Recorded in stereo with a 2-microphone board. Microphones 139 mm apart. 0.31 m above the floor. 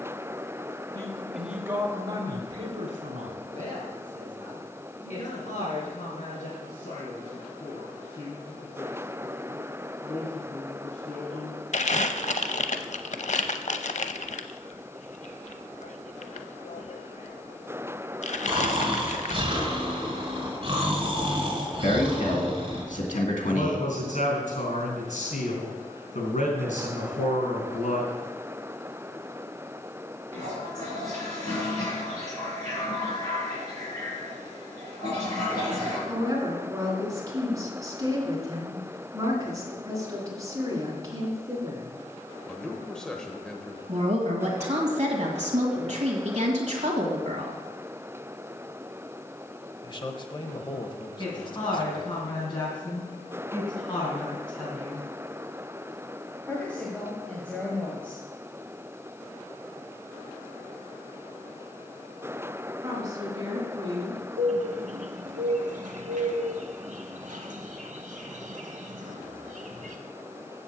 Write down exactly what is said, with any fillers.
And he got money, people's money. Well, it's hard to imagine silence before seeing the Barrow Hill, September twentieth. Blood was its avatar and its seal, the redness and the horror of blood. However, while these kings stayed with him, Marcus, the president of Syria, came thither. A new procession entered. Moreover, what Tom said about the smoking tree began to trouble the girl. I shall explain the whole of it. It's hard, Comrade Jackson. It's hard, I tell you. Perfect signal and zero noise. Officer here, please.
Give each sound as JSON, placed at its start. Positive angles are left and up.
{"t": 0.9, "sound": "a man speaking", "side_deg": 20, "distance_m": 1.0}
{"t": 3.4, "sound": "a man speaking", "side_deg": 35, "distance_m": 3.5}
{"t": 5.1, "sound": "a woman speaking", "side_deg": 60, "distance_m": 5.0}
{"t": 6.6, "sound": "a man speaking", "side_deg": 45, "distance_m": 3.5}
{"t": 11.7, "sound": "crumpling", "side_deg": 60, "distance_m": 0.6}
{"t": 18.5, "sound": "snoring", "side_deg": -40, "distance_m": 3.5}
{"t": 21.8, "sound": "a man speaking", "side_deg": 65, "distance_m": 2.5}
{"t": 23.5, "sound": "a man speaking", "side_deg": 65, "distance_m": 4.0}
{"t": 30.3, "sound": "a toilet flushing", "side_deg": 25, "distance_m": 5.0}
{"t": 36.1, "sound": "a woman speaking", "side_deg": -25, "distance_m": 3.5}
{"t": 42.5, "sound": "a man speaking", "side_deg": 5, "distance_m": 1.0}
{"t": 43.9, "sound": "a woman speaking", "side_deg": -50, "distance_m": 2.0}
{"t": 49.8, "sound": "a man speaking", "side_deg": 35, "distance_m": 1.2}
{"t": 51.2, "sound": "a woman speaking", "side_deg": 30, "distance_m": 3.0}
{"t": 56.5, "sound": "a woman speaking", "side_deg": 10, "distance_m": 2.0}
{"t": 62.8, "sound": "a woman speaking", "side_deg": -25, "distance_m": 3.0}
{"t": 64.4, "sound": "a bird", "side_deg": -65, "distance_m": 1.0}